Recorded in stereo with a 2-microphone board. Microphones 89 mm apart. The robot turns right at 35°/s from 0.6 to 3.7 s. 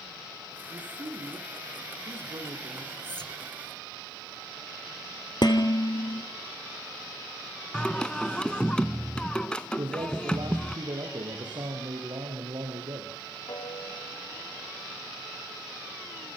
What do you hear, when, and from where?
0.7 s a woman speaking: 125° right, 5.5 m; by 2.9 s 50° right, 5.5 m
3.0 s whispering: 60° left (ahead or behind), 3 m; by 3.4 s 55° left (ahead or behind), 3 m
5.4 s dishes clattering: 55° left (ahead or behind), 2.0 m
7.7 s singing: 10° left (ahead or behind), 0.9 m
9.8 s a man speaking: 55° right (ahead or behind), 5 m
13.5 s a piano: 80° left, 9.5 m